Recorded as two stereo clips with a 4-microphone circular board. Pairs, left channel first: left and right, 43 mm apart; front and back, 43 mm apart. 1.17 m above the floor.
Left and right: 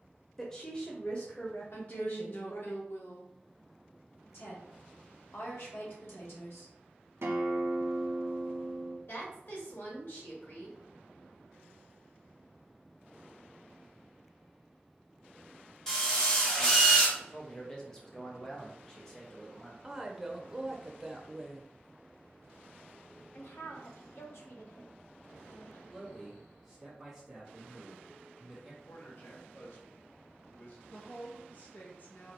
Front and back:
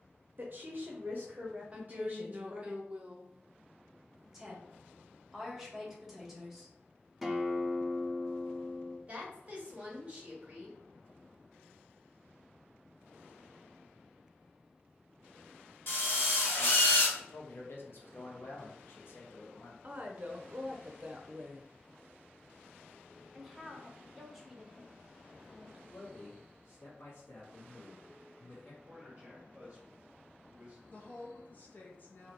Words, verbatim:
that she should risk her reputation to run ill will. ten. Irish baked potatoes. That's this one, she agreed. She told me her business was going well and she'd saved a little money. I don't like it that way. And how have you ill-treated him? Slowly, step by step, we moved. With airport or Jack Busby. The whole of the state's now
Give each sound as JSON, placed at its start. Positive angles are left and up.
{"t": 0.4, "sound": "a woman speaking", "azimuth_deg": 170, "distance_m": 0.6}
{"t": 1.7, "sound": "a woman speaking", "azimuth_deg": 115, "distance_m": 0.9}
{"t": 4.3, "sound": "a woman speaking", "azimuth_deg": 95, "distance_m": 1.7}
{"t": 7.2, "sound": "a guitar", "azimuth_deg": -95, "distance_m": 0.9}
{"t": 9.1, "sound": "a woman speaking", "azimuth_deg": 115, "distance_m": 1.8}
{"t": 15.9, "sound": "a drill", "azimuth_deg": 20, "distance_m": 1.4}
{"t": 17.2, "sound": "a man speaking", "azimuth_deg": 20, "distance_m": 1.1}
{"t": 19.8, "sound": "a woman speaking", "azimuth_deg": -165, "distance_m": 0.6}
{"t": 23.3, "sound": "a woman speaking", "azimuth_deg": 90, "distance_m": 1.2}
{"t": 25.9, "sound": "a man speaking", "azimuth_deg": 0, "distance_m": 1.9}
{"t": 28.8, "sound": "a man speaking", "azimuth_deg": 110, "distance_m": 1.8}
{"t": 30.9, "sound": "a woman speaking", "azimuth_deg": 45, "distance_m": 1.3}